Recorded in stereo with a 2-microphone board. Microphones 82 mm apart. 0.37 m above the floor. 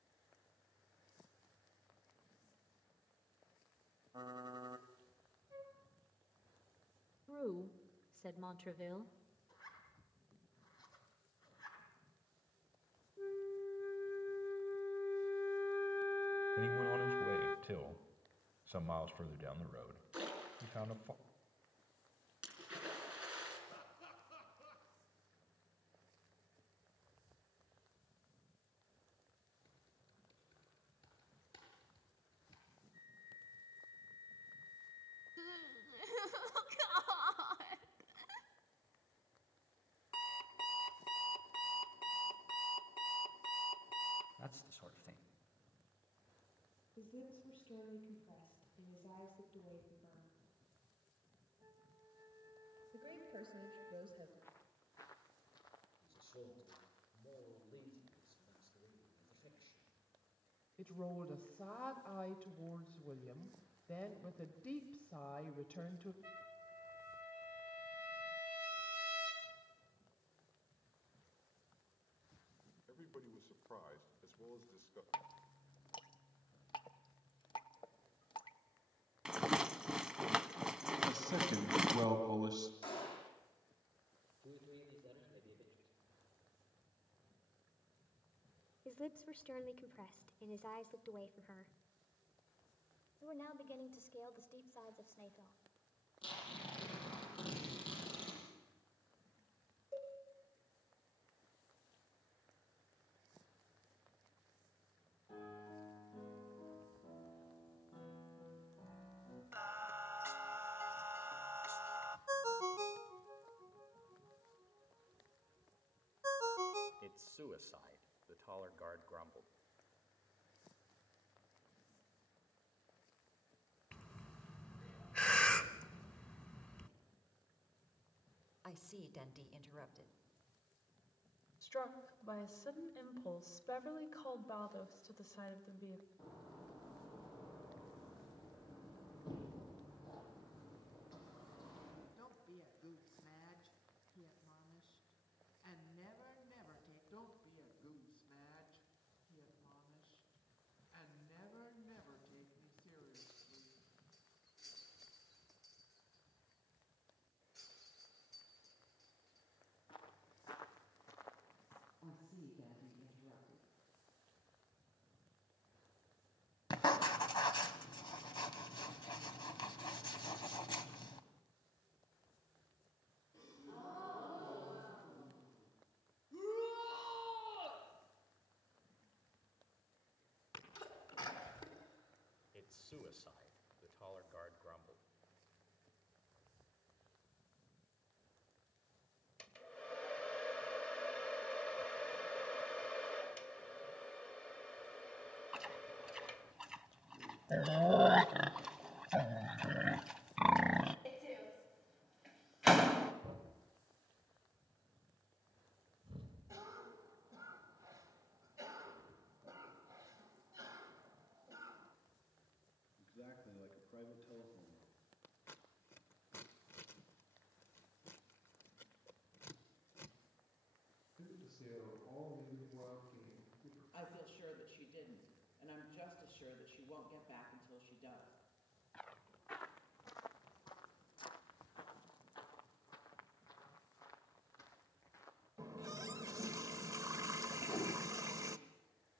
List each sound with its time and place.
4.1 s typing on a keyboard: 55° right (ahead or behind), 1.3 m
5.5 s a flute: 35° right (ahead or behind), 2.5 m
7.3 s a woman speaking: 5° left (ahead or behind), 1.0 m
9.5 s a zipper: 50° left (ahead or behind), 3.5 m
13.2 s a flute: 20° left (ahead or behind), 0.9 m
16.6 s a man speaking: 25° right (ahead or behind), 1.4 m
20.1 s a splash: 15° right (ahead or behind), 5.5 m
23.7 s laughter: 70° left (ahead or behind), 3.5 m
29.6 s typing on a keyboard: 75° left (ahead or behind), 7.5 m
32.9 s a flute: 15° right (ahead or behind), 2.5 m
35.4 s crying: 35° right (ahead or behind), 0.6 m
40.1 s an alarm clock: 75° left (ahead or behind), 1.4 m
44.4 s a man speaking: 25° left (ahead or behind), 2.0 m
47.0 s a woman speaking: 80° left, 9 m
51.6 s a flute: 35° right (ahead or behind), 2 m
52.9 s a woman speaking: 60° right (ahead or behind), 6.5 m
54.4 s footsteps: 25° left (ahead or behind), 1.7 m; by 57.0 s 60° left (ahead or behind), 3.5 m
56.0 s a man speaking: 70° left (ahead or behind), 7 m
60.8 s a woman speaking: 15° left (ahead or behind), 1.4 m
66.2 s a trumpet: 25° right (ahead or behind), 5 m
72.9 s a man speaking: 25° left (ahead or behind), 1.5 m
75.1 s dripping: 60° left (ahead or behind), 0.6 m
79.2 s a rattle: 10° right (ahead or behind), 0.6 m
81.1 s a man speaking: 50° right (ahead or behind), 2.5 m
82.8 s a gunshot: 75° left (ahead or behind), 4 m
84.4 s a man speaking: 55° right (ahead or behind), 6 m
88.8 s a woman speaking: 15° left (ahead or behind), 0.8 m
93.2 s a woman speaking: 25° left (ahead or behind), 1.3 m
96.2 s tearing paper: 75° left (ahead or behind), 8 m
99.9 s a cowbell: 10° left (ahead or behind), 9 m
105.3 s a piano: 75° left (ahead or behind), 6.5 m
109.5 s singing: 25° right (ahead or behind), 0.5 m
112.3 s a ringtone: 35° right (ahead or behind), 0.5 m
117.0 s a man speaking: 30° right (ahead or behind), 0.9 m
123.9 s breathing: 15° left (ahead or behind), 1.2 m
128.6 s a woman speaking: 5° right (ahead or behind), 1.5 m
131.6 s a woman speaking: 35° left (ahead or behind), 1.8 m
136.2 s a door slam: 55° left (ahead or behind), 8.5 m
142.2 s a woman speaking: 65° left (ahead or behind), 3.5 m
147.1 s a woman speaking: 70° left (ahead or behind), 4 m
153.1 s a rattle: centre (ahead or behind), 8 m
159.9 s footsteps: 70° left (ahead or behind), 1.5 m; by 161.9 s 25° left (ahead or behind), 1.9 m
162.0 s a woman speaking: 45° left (ahead or behind), 7 m
166.7 s writing: 60° left (ahead or behind), 1.2 m
173.3 s a gasp: 40° left (ahead or behind), 5 m
176.3 s a shout: 45° left (ahead or behind), 6 m
180.5 s a sneeze: 60° left (ahead or behind), 3.5 m
182.5 s a man speaking: 5° left (ahead or behind), 1.3 m
189.4 s a hair dryer: 10° left (ahead or behind), 0.9 m
195.5 s chewing: 10° right (ahead or behind), 0.6 m
201.1 s a door slam: 5° right (ahead or behind), 1.5 m
203.2 s a thud: 75° right (ahead or behind), 2 m
206.5 s a cough: 35° right (ahead or behind), 1.9 m
213.0 s a man speaking: 80° left, 5 m
215.2 s scissors: 25° left (ahead or behind), 0.9 m
221.2 s a man speaking: 50° left (ahead or behind), 9 m
223.9 s a woman speaking: 80° left, 6.5 m
228.9 s footsteps: 15° left (ahead or behind), 1.4 m; by 235.5 s 35° left (ahead or behind), 3 m
235.6 s a running tap: 40° right (ahead or behind), 0.9 m
237.6 s writing: 60° left (ahead or behind), 2 m